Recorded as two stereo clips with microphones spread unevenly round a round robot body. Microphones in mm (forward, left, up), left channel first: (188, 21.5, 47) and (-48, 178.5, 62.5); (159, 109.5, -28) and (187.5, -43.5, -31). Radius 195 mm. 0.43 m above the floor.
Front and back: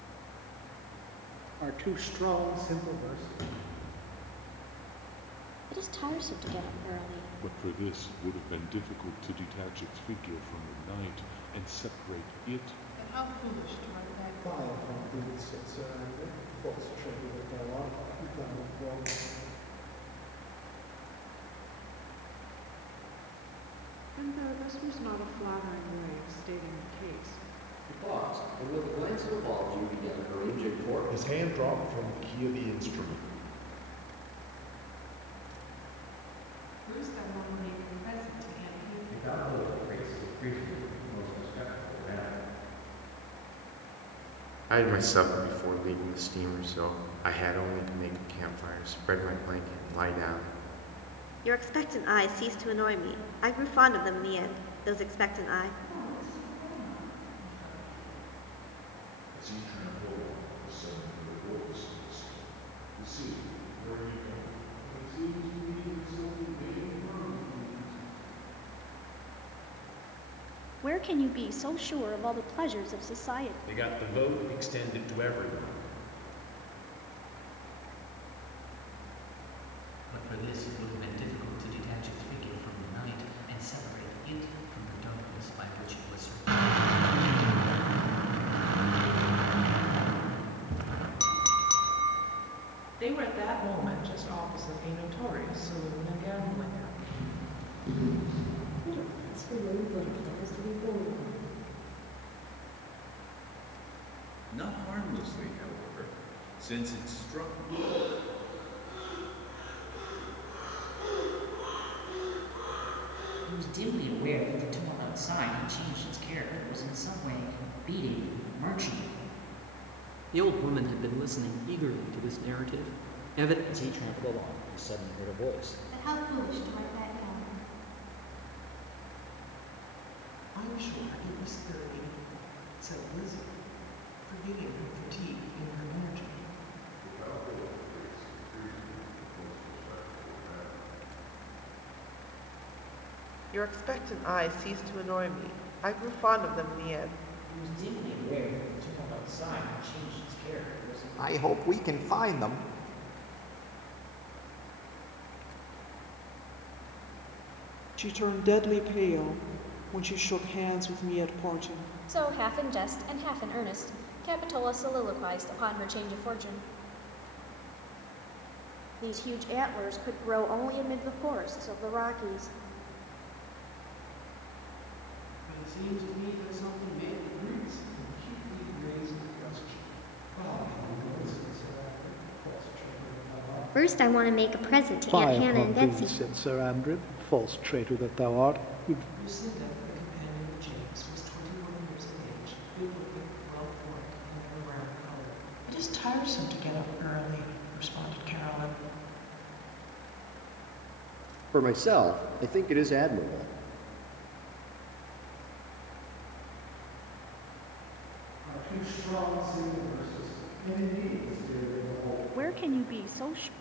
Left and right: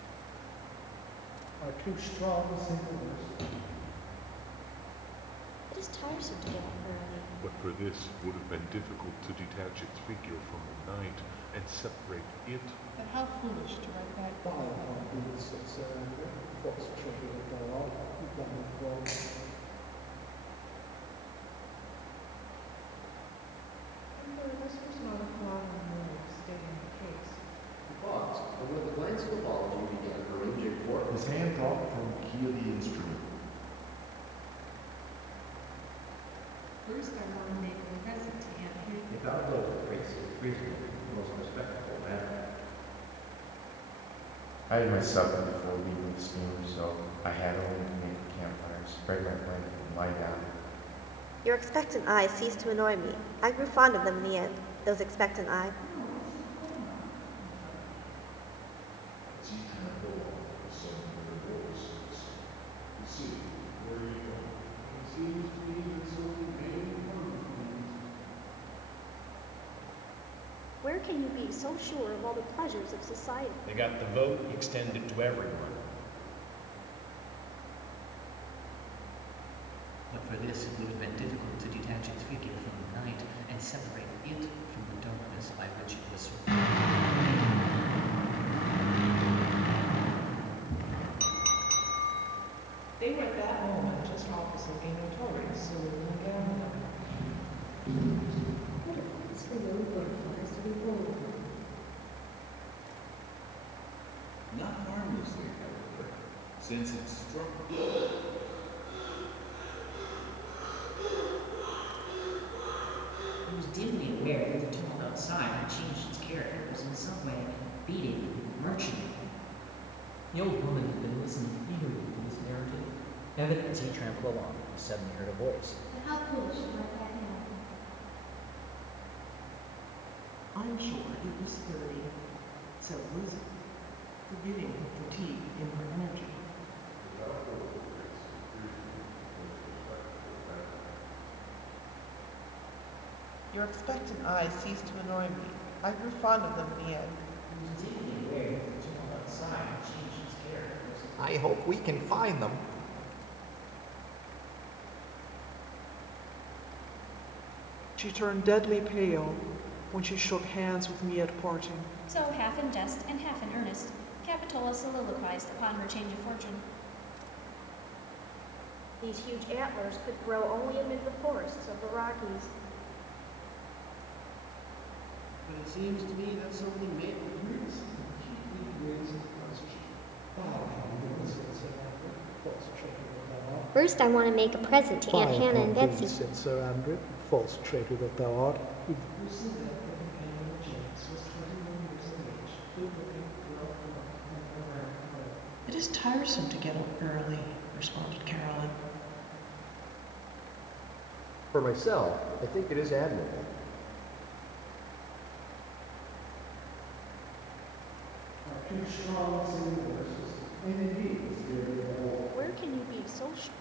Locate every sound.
1.6 s a man speaking: 140° left, 0.9 m; by 3.3 s 110° left, 2 m
3.4 s a cupboard door: 45° left, 3.5 m
5.7 s a woman speaking: 80° left, 1.5 m
7.4 s a man speaking: 15° right, 0.9 m
13.0 s a woman speaking: 40° right, 2.5 m
14.4 s a man speaking: 45° left, 7 m
19.1 s a dropped coin: 95° left, 8 m
24.2 s a woman speaking: 125° left, 1.3 m
27.9 s a man speaking: 80° left, 9 m
31.1 s a man speaking: 145° right, 1.7 m
36.9 s a woman speaking: 70° right, 4 m
39.1 s a man speaking: 100° right, 3.5 m
44.7 s a man speaking: 155° left, 1.6 m
51.5 s a woman speaking: 15° right, 1.1 m
55.8 s a woman speaking: 165° right, 4 m
59.3 s a man speaking: 115° left, 8.5 m
64.8 s a man speaking: 105° right, 7.5 m
70.8 s a woman speaking: 50° left, 1.3 m
73.7 s a man speaking: 75° right, 2 m
80.1 s a man speaking: 75° right, 3.5 m
86.5 s a drill: 115° left, 2.5 m
91.2 s a clink: 70° left, 3 m
93.0 s a woman speaking: 60° left, 8 m
97.0 s footsteps: 160° right, 7.5 m; by 98.6 s 150° right, 9.5 m
98.8 s a woman speaking: 75° left, 8 m
104.5 s a man speaking: 55° left, 7 m
107.7 s breathing: 130° right, 5 m
113.5 s a man speaking: 90° left, 5 m
120.3 s a man speaking: 145° left, 1.3 m
123.7 s a man speaking: 30° left, 1.4 m
125.9 s a woman speaking: 125° left, 4 m
130.6 s a woman speaking: straight ahead, 4 m
137.0 s a man speaking: 145° right, 8.5 m
143.5 s a woman speaking: 50° left, 1.9 m
147.5 s a man speaking: 100° left, 9.5 m
151.2 s a man speaking: 100° right, 0.8 m
158.0 s a woman speaking: 20° left, 1.3 m
162.1 s a woman speaking: 70° left, 2 m
169.0 s a woman speaking: 140° right, 0.9 m
175.5 s a man speaking: 75° right, 4 m
177.2 s a man speaking: 105° left, 10 m
180.4 s a man speaking: 55° right, 7 m
183.8 s a woman speaking: 45° right, 0.9 m
185.1 s a man speaking: 60° left, 0.7 m
189.2 s a woman speaking: 150° left, 4 m
195.7 s a woman speaking: 55° right, 2.5 m
201.5 s a man speaking: 135° left, 0.8 m
208.4 s a man speaking: straight behind, 7 m
212.3 s a woman speaking: 60° left, 0.8 m